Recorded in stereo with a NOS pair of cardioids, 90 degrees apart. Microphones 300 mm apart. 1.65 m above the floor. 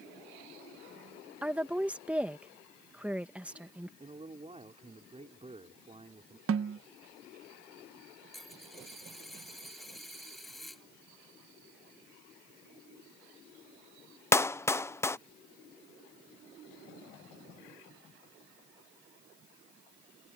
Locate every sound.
1.4 s a woman speaking: 5° right
4.0 s a man speaking: 20° right
6.5 s a snare drum: 50° right
8.3 s a dropped coin: straight ahead
14.3 s a clap: 10° left